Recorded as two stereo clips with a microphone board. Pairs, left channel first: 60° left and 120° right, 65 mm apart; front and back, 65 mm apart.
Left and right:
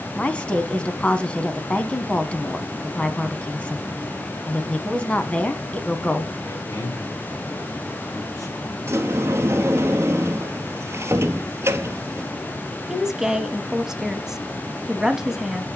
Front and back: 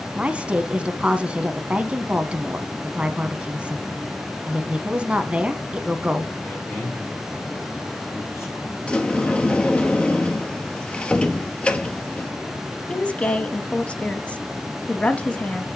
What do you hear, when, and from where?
0.1 s a woman speaking: 120° left, 1.2 m
6.4 s a man speaking: 45° left, 3.5 m
8.9 s a sliding door: 75° right, 0.7 m
12.9 s a woman speaking: 45° right, 1.1 m